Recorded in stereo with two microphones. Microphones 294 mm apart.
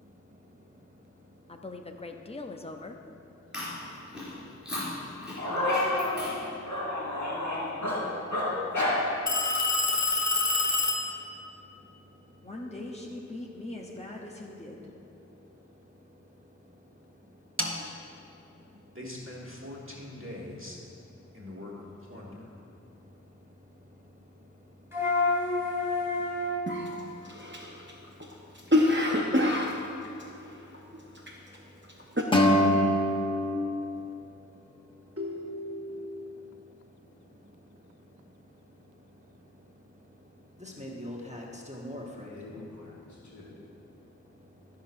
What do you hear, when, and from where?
1.5 s a woman speaking: 20° left (ahead or behind), 0.5 m
3.5 s chewing: 5° right (ahead or behind), 4 m
5.4 s a dog barking: 85° left, 3 m
9.3 s a phone ringing: 65° left (ahead or behind), 1.3 m
12.4 s a woman speaking: 20° left (ahead or behind), 0.8 m
17.6 s a snare drum: 45° right (ahead or behind), 1.0 m
18.9 s a man speaking: 45° right (ahead or behind), 1.5 m
24.9 s a flute: 10° right (ahead or behind), 3 m
26.7 s a cough: 40° right (ahead or behind), 0.6 m
32.3 s a guitar: 15° left (ahead or behind), 1.1 m
35.2 s a ringtone: 50° right (ahead or behind), 1.0 m
40.6 s a man speaking: 25° right (ahead or behind), 1.3 m
42.2 s a man speaking: 75° left (ahead or behind), 3 m